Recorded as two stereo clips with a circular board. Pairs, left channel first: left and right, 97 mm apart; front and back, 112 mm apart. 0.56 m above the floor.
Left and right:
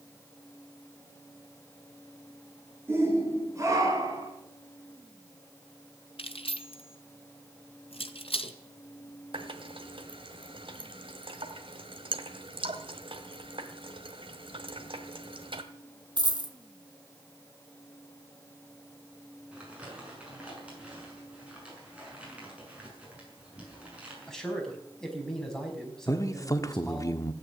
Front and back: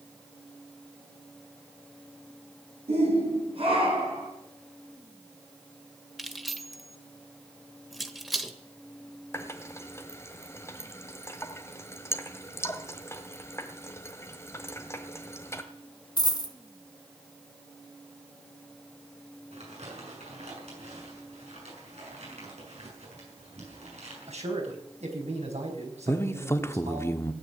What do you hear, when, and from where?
2.9 s a shout: 155° right, 7 m; by 4.3 s 140° right, 6 m
6.2 s keys jangling: 90° left, 1.4 m
9.3 s a running tap: 65° right, 1.7 m
16.2 s a dropped coin: 50° right, 1.8 m
19.5 s crumpling: 165° right, 7 m
24.3 s a man speaking: 175° left, 5 m
26.1 s a man speaking: 55° left, 1.3 m